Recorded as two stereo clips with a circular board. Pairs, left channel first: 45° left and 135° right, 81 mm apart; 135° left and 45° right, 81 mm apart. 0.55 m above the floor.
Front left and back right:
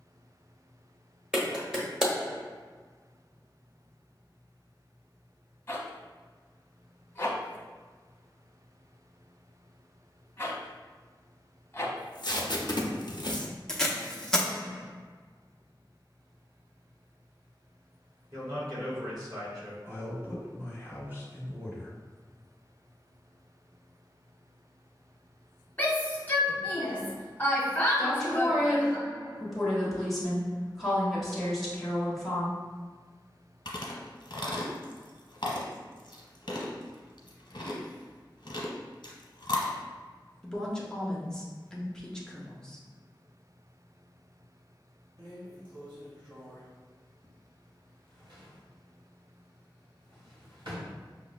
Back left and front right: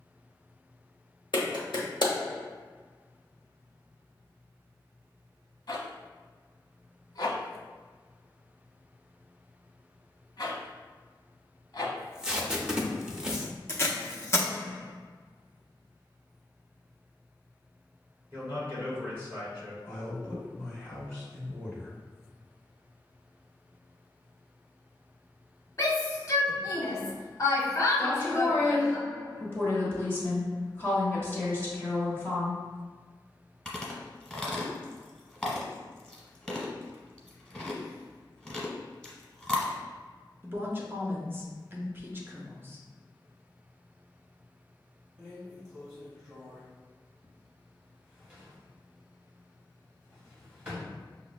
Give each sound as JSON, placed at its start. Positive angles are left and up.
{"t": 1.3, "sound": "a clap", "azimuth_deg": 145, "distance_m": 1.1}
{"t": 5.7, "sound": "a zipper", "azimuth_deg": 105, "distance_m": 0.8}
{"t": 12.0, "sound": "tape being pulled", "azimuth_deg": 35, "distance_m": 0.5}
{"t": 13.7, "sound": "tape being pulled", "azimuth_deg": 120, "distance_m": 0.6}
{"t": 18.3, "sound": "a man speaking", "azimuth_deg": -105, "distance_m": 1.7}
{"t": 19.8, "sound": "a man speaking", "azimuth_deg": -175, "distance_m": 1.4}
{"t": 25.8, "sound": "a shout", "azimuth_deg": 105, "distance_m": 1.0}
{"t": 28.0, "sound": "a woman speaking", "azimuth_deg": 130, "distance_m": 1.3}
{"t": 33.6, "sound": "chewing", "azimuth_deg": 55, "distance_m": 0.9}
{"t": 40.4, "sound": "a woman speaking", "azimuth_deg": -25, "distance_m": 0.6}
{"t": 45.2, "sound": "a drawer", "azimuth_deg": -120, "distance_m": 1.9}